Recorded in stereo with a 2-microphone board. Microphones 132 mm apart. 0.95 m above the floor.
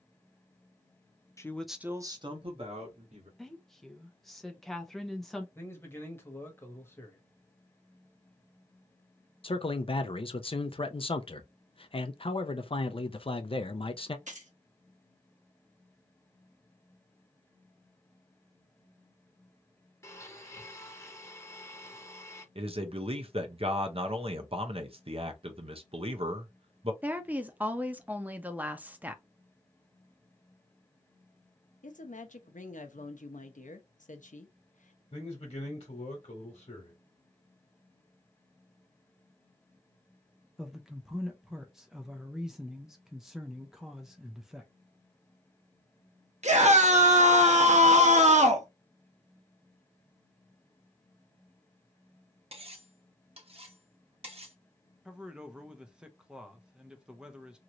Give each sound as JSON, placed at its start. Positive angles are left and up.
{"t": 1.4, "sound": "a man speaking", "side_deg": 25, "distance_m": 0.6}
{"t": 3.4, "sound": "a woman speaking", "side_deg": 0, "distance_m": 0.7}
{"t": 5.5, "sound": "a man speaking", "side_deg": 20, "distance_m": 1.1}
{"t": 9.4, "sound": "a man speaking", "side_deg": 45, "distance_m": 0.5}
{"t": 14.3, "sound": "keys jangling", "side_deg": -65, "distance_m": 1.1}
{"t": 20.0, "sound": "a blender", "side_deg": 25, "distance_m": 0.8}
{"t": 22.6, "sound": "a man speaking", "side_deg": -45, "distance_m": 0.7}
{"t": 27.0, "sound": "a woman speaking", "side_deg": -10, "distance_m": 0.7}
{"t": 31.8, "sound": "a woman speaking", "side_deg": 75, "distance_m": 0.7}
{"t": 35.1, "sound": "a man speaking", "side_deg": 50, "distance_m": 1.2}
{"t": 40.6, "sound": "a man speaking", "side_deg": -5, "distance_m": 0.5}
{"t": 46.4, "sound": "a scream", "side_deg": -60, "distance_m": 1.1}
{"t": 52.5, "sound": "cutlery clinking", "side_deg": -50, "distance_m": 0.8}
{"t": 55.0, "sound": "a man speaking", "side_deg": -5, "distance_m": 0.7}